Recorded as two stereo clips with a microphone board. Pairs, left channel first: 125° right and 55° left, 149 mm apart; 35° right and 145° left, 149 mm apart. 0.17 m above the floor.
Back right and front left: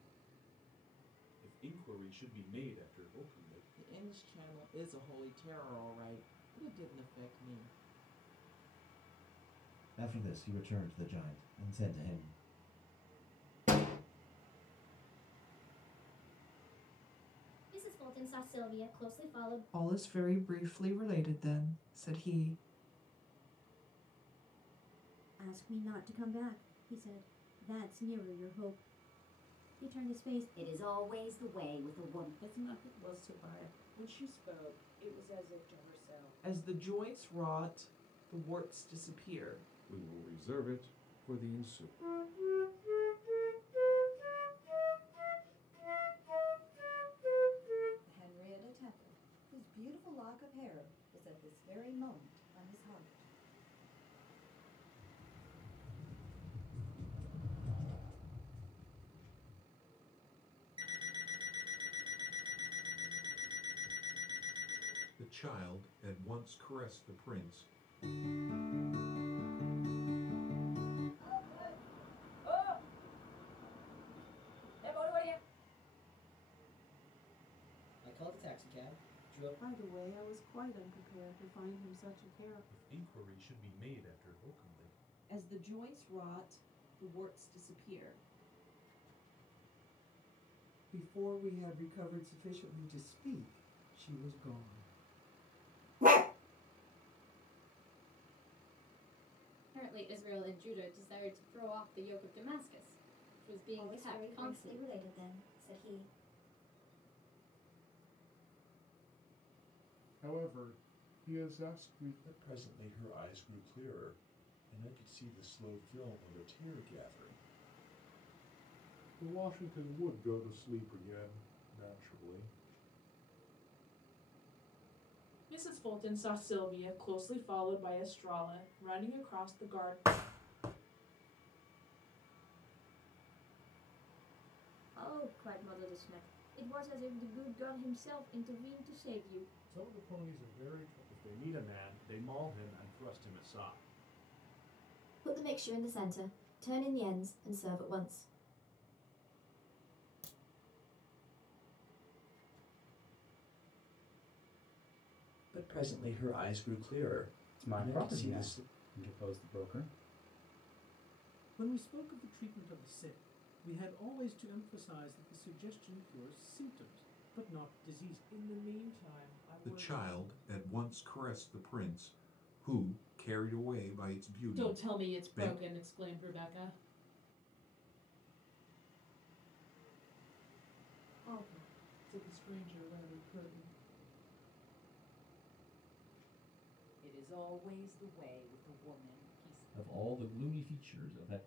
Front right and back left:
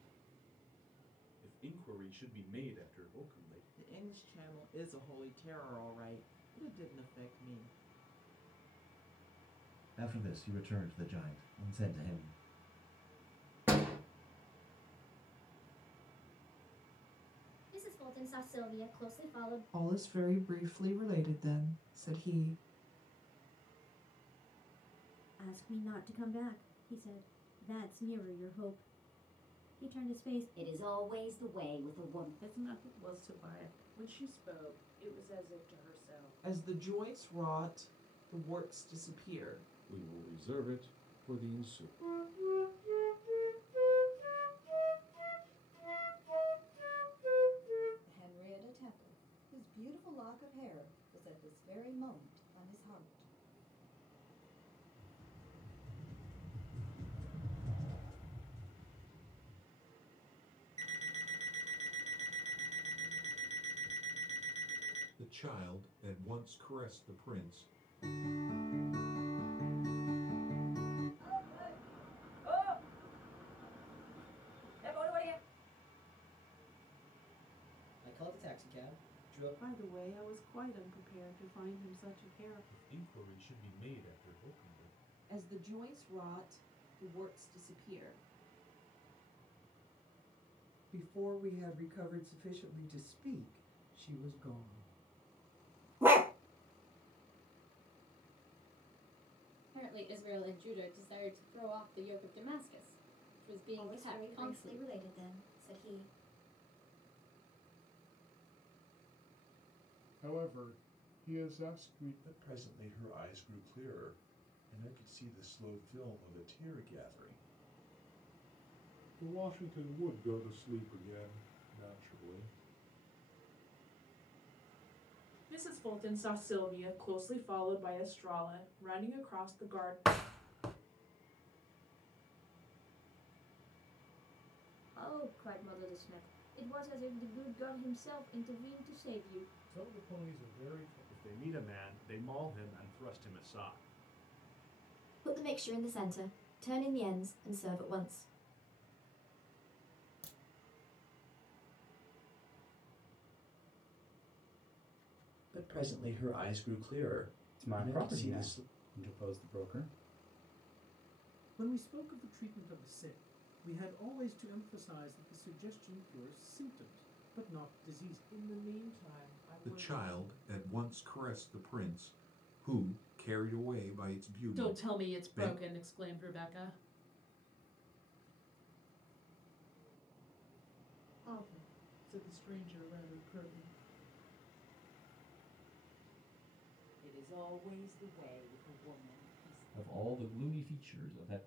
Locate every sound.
1.4 s a man speaking: 70° left, 2.5 m
3.8 s a woman speaking: 35° left, 1.2 m
10.0 s a man speaking: 135° right, 2.5 m
13.7 s a door slam: 70° left, 1.5 m
17.7 s a woman speaking: 90° right, 1.6 m
19.7 s a woman speaking: 150° left, 1.2 m
25.4 s a woman speaking: 15° left, 1.0 m
30.6 s a woman speaking: 165° left, 1.7 m
32.4 s a woman speaking: 140° right, 1.1 m
34.0 s a woman speaking: 70° left, 1.9 m
36.4 s a woman speaking: 170° left, 1.6 m
39.9 s a man speaking: 170° left, 1.3 m
42.0 s a flute: 130° left, 2.5 m
48.1 s a woman speaking: 125° left, 2.5 m
55.0 s a rattle: 85° left, 1.9 m
60.8 s an alarm clock: 110° left, 0.9 m
65.2 s a man speaking: 150° left, 1.2 m
68.0 s a guitar: 95° right, 1.0 m
71.2 s a shout: 145° right, 1.7 m
78.0 s a man speaking: 160° right, 2 m
79.6 s a woman speaking: 100° right, 1.1 m
82.7 s a man speaking: 35° right, 2.0 m
85.3 s a woman speaking: 155° right, 1.9 m
90.9 s a woman speaking: 65° left, 2.5 m
96.0 s a dog barking: 70° left, 0.7 m
99.7 s a woman speaking: 110° left, 1.9 m
103.8 s a woman speaking: 55° left, 1.9 m
110.2 s a man speaking: 125° left, 2.5 m
112.2 s a man speaking: 160° right, 2 m
119.2 s a man speaking: 170° left, 1.7 m
125.5 s a woman speaking: 150° right, 2 m
130.1 s a door slam: 55° left, 0.7 m
135.0 s a woman speaking: 10° left, 1.1 m
139.7 s a man speaking: 60° left, 2.5 m
141.1 s a man speaking: 50° left, 1.2 m
145.2 s a woman speaking: 115° right, 1.6 m
150.2 s a crack: 15° left, 1.3 m
155.5 s a man speaking: 170° right, 1.6 m
157.6 s a man speaking: 165° right, 2 m
161.6 s a man speaking: 165° right, 1.4 m
168.3 s a woman speaking: 80° left, 1.8 m
169.7 s a man speaking: 170° right, 1.1 m
174.6 s a woman speaking: 55° left, 1.5 m
181.2 s a woman speaking: 125° right, 1.8 m
187.0 s a woman speaking: 140° left, 2.0 m
189.7 s a man speaking: 55° left, 2.5 m